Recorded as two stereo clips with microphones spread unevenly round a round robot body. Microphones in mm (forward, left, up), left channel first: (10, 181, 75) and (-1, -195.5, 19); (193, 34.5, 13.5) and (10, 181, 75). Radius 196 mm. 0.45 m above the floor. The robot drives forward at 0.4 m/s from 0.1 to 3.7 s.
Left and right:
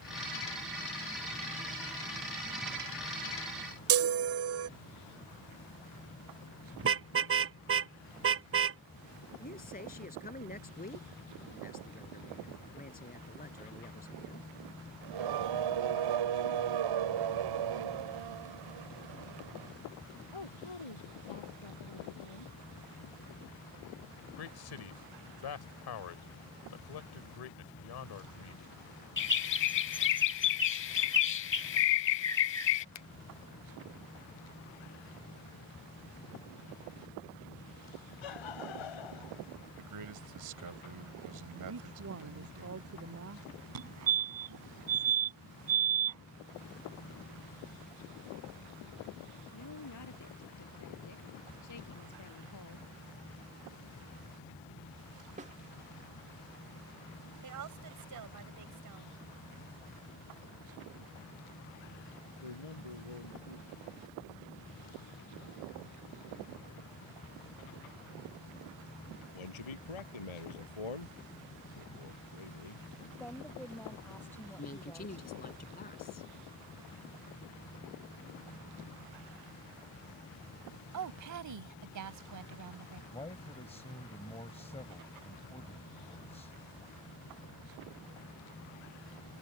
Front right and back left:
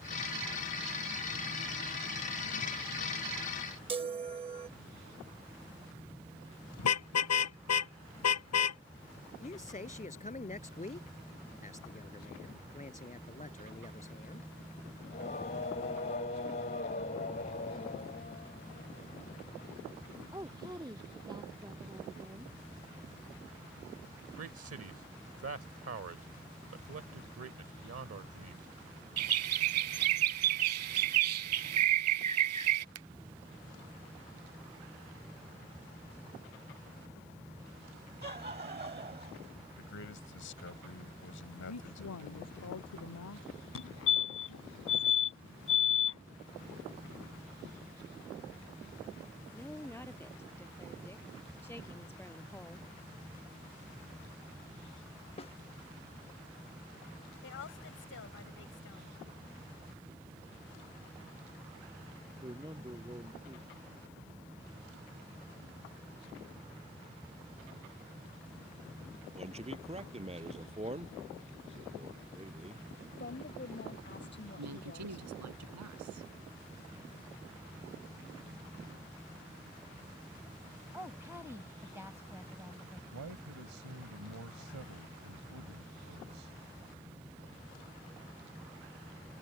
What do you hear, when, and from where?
3.9 s a chime: 140° right
6.8 s a car horn: 35° right
9.4 s a man speaking: 20° left
15.0 s singing: 100° right
20.3 s a woman speaking: 70° left
24.4 s a man speaking: 115° left
29.2 s a bird: 145° left
33.0 s a finger snap: 135° left
38.2 s laughter: 90° left
39.8 s a man speaking: 60° right
41.7 s a woman speaking: 35° right
43.8 s a fire alarm: 45° right
49.5 s a woman speaking: 40° left
55.4 s a snare drum: 45° right
57.4 s a woman speaking: 55° right
62.4 s a man speaking: 70° left
69.3 s a man speaking: 80° left
73.2 s a woman speaking: 5° left
74.6 s a woman speaking: 155° left
80.9 s a woman speaking: 130° right
83.1 s a man speaking: 165° left